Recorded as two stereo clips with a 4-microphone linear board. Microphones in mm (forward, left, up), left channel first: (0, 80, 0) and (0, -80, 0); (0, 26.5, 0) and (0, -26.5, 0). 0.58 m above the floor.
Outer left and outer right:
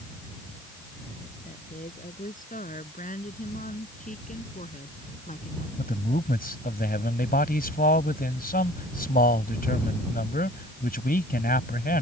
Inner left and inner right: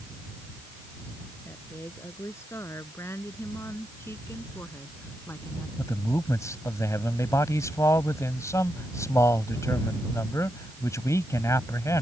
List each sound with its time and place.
1.4 s a woman speaking: 60° left (ahead or behind); by 5.7 s 55° left (ahead or behind)
5.8 s a man speaking: 75° left (ahead or behind)